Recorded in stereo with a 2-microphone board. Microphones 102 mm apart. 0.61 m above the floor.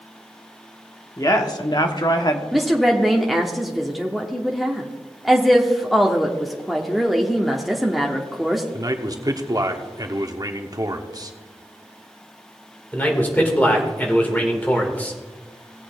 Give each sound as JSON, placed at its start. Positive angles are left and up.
{"t": 1.2, "sound": "a woman speaking", "side_deg": 35, "distance_m": 1.3}
{"t": 2.5, "sound": "a woman speaking", "side_deg": 0, "distance_m": 0.9}
{"t": 8.7, "sound": "a man speaking", "side_deg": -35, "distance_m": 1.1}
{"t": 12.9, "sound": "a man speaking", "side_deg": 15, "distance_m": 2.0}